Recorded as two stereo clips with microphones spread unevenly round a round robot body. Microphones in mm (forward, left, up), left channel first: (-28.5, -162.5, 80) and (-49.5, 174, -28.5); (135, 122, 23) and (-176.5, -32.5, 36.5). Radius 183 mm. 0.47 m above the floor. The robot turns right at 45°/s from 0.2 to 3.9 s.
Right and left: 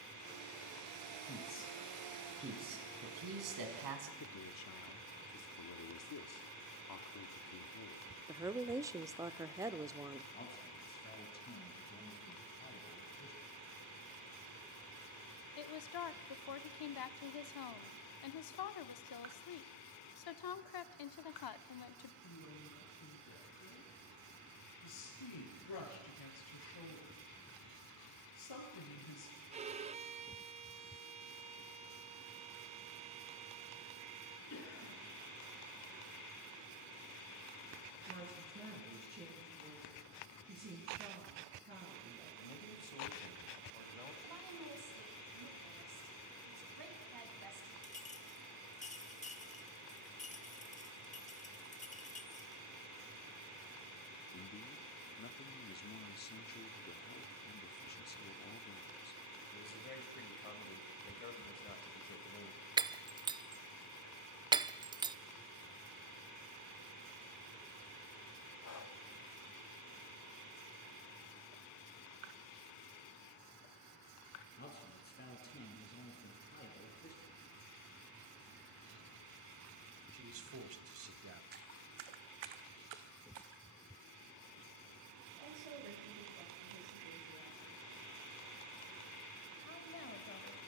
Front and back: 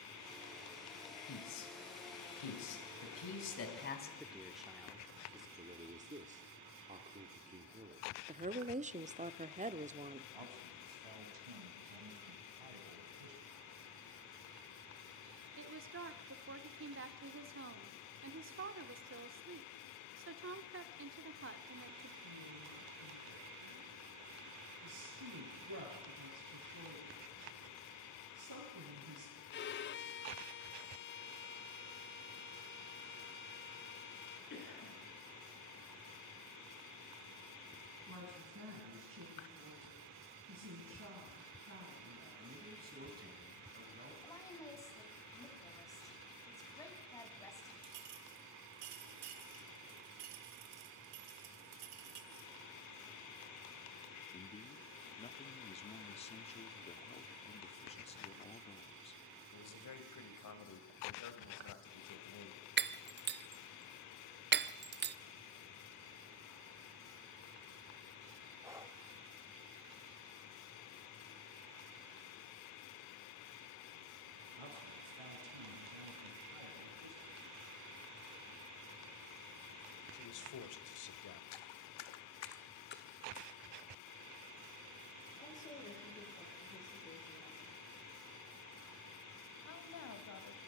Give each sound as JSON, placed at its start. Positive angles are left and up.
{"t": 1.3, "sound": "a man speaking", "azimuth_deg": -30, "distance_m": 4.0}
{"t": 4.2, "sound": "a man speaking", "azimuth_deg": -60, "distance_m": 1.2}
{"t": 5.6, "sound": "a man speaking", "azimuth_deg": -95, "distance_m": 1.4}
{"t": 8.3, "sound": "a woman speaking", "azimuth_deg": 145, "distance_m": 0.9}
{"t": 10.3, "sound": "a man speaking", "azimuth_deg": -155, "distance_m": 5.0}
{"t": 15.6, "sound": "a woman speaking", "azimuth_deg": -110, "distance_m": 1.2}
{"t": 22.2, "sound": "a woman speaking", "azimuth_deg": -130, "distance_m": 7.5}
{"t": 24.8, "sound": "a woman speaking", "azimuth_deg": -110, "distance_m": 9.0}
{"t": 29.5, "sound": "a violin", "azimuth_deg": 65, "distance_m": 0.7}
{"t": 34.5, "sound": "a cough", "azimuth_deg": -35, "distance_m": 7.5}
{"t": 38.1, "sound": "a woman speaking", "azimuth_deg": 155, "distance_m": 6.0}
{"t": 42.4, "sound": "a man speaking", "azimuth_deg": -85, "distance_m": 3.5}
{"t": 44.2, "sound": "a woman speaking", "azimuth_deg": 105, "distance_m": 4.5}
{"t": 47.8, "sound": "a clink", "azimuth_deg": -160, "distance_m": 1.8}
{"t": 54.3, "sound": "a man speaking", "azimuth_deg": -15, "distance_m": 0.8}
{"t": 59.5, "sound": "a man speaking", "azimuth_deg": -15, "distance_m": 3.0}
{"t": 62.8, "sound": "breaking glass", "azimuth_deg": 150, "distance_m": 0.6}
{"t": 68.6, "sound": "breathing", "azimuth_deg": -80, "distance_m": 1.2}
{"t": 74.6, "sound": "a man speaking", "azimuth_deg": -150, "distance_m": 6.0}
{"t": 80.1, "sound": "a man speaking", "azimuth_deg": 55, "distance_m": 2.0}
{"t": 81.5, "sound": "footsteps", "azimuth_deg": 25, "distance_m": 1.5}
{"t": 85.4, "sound": "a woman speaking", "azimuth_deg": 95, "distance_m": 9.0}
{"t": 89.6, "sound": "a woman speaking", "azimuth_deg": -20, "distance_m": 2.5}